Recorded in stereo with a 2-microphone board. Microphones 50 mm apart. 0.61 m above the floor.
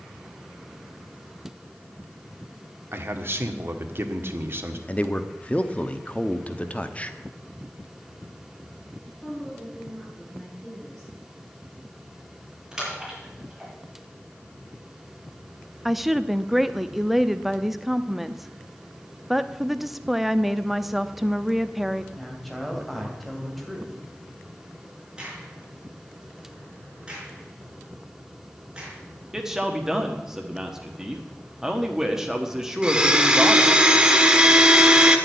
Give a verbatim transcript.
I had a sample of it given to me some... And they were filthily cold to the touch. I should have been greatly elated by these compliments, but for the display I made of myself to Maria Perry. Now, child, I tell the truth. It shall be done, said the master thief. I only wish I was as sure of the king's honor.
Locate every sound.
2.9 s a man speaking: 50° right (ahead or behind), 1.3 m
4.9 s a man speaking: 30° left (ahead or behind), 0.9 m
9.0 s a woman speaking: centre (ahead or behind), 8 m
12.7 s a splash: 10° right (ahead or behind), 9 m
15.8 s a woman speaking: 5° right (ahead or behind), 0.5 m
22.1 s a woman speaking: centre (ahead or behind), 2.5 m
25.2 s a crack: 20° right (ahead or behind), 6.5 m
29.3 s a man speaking: 10° right (ahead or behind), 1.3 m
32.8 s a blender: 20° right (ahead or behind), 1.5 m